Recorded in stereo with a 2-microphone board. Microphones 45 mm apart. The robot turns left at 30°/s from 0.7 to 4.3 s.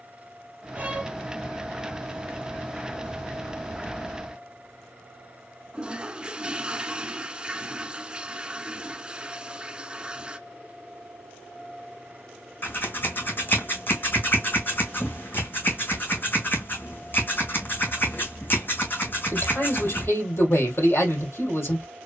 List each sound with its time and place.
0.8 s a violin: 35° right (ahead or behind), 3.5 m; by 1.1 s 25° right (ahead or behind), 3.5 m
5.7 s a toilet flushing: 20° right (ahead or behind), 0.5 m
12.6 s scissors: 50° left (ahead or behind), 1.9 m
19.3 s a man speaking: 60° left (ahead or behind), 3.5 m